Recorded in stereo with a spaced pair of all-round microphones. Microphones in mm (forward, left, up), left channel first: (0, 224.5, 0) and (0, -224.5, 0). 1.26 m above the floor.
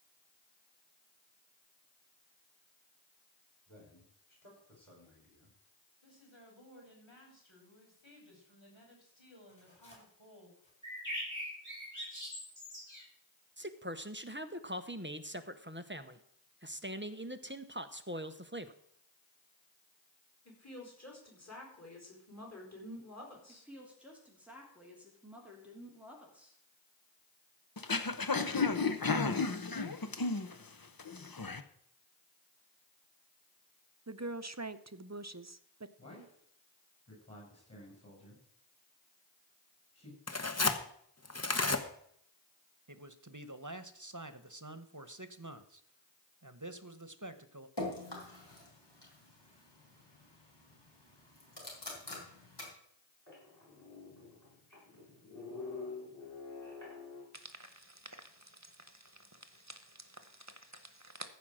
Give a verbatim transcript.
Then, struck with a sudden idea, "This is our Lord and Master who has saved us from the net of steel and the pot of gold." Sick person should have their coffee made separate from the family, as standing in the tin pot spoils the flavor. It feels just exactly as if Mother didn't love us. It feels just exactly as if Mother didn't love us. The girl shrank to the bushes, but... "What?" replied the staring soldier. She... It was to be the last sight of the sun for six months, and this was the spectacle.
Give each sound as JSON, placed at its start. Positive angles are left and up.
{"t": 3.7, "sound": "a man speaking", "side_deg": 45, "distance_m": 7.0}
{"t": 6.0, "sound": "a woman speaking", "side_deg": 80, "distance_m": 5.0}
{"t": 9.5, "sound": "tearing paper", "side_deg": 30, "distance_m": 9.5}
{"t": 10.8, "sound": "a bird", "side_deg": 40, "distance_m": 8.0}
{"t": 13.6, "sound": "a man speaking", "side_deg": -25, "distance_m": 0.8}
{"t": 20.4, "sound": "a woman speaking", "side_deg": 35, "distance_m": 4.5}
{"t": 23.5, "sound": "a woman speaking", "side_deg": -5, "distance_m": 3.0}
{"t": 27.8, "sound": "throat clearing", "side_deg": 50, "distance_m": 0.8}
{"t": 34.1, "sound": "a woman speaking", "side_deg": -35, "distance_m": 0.6}
{"t": 36.0, "sound": "a man speaking", "side_deg": 35, "distance_m": 6.5}
{"t": 40.3, "sound": "tearing paper", "side_deg": 35, "distance_m": 1.0}
{"t": 42.9, "sound": "a man speaking", "side_deg": -40, "distance_m": 1.0}
{"t": 47.8, "sound": "dripping", "side_deg": 65, "distance_m": 4.0}
{"t": 53.3, "sound": "a squeak", "side_deg": 40, "distance_m": 6.5}
{"t": 57.3, "sound": "frying", "side_deg": -40, "distance_m": 1.0}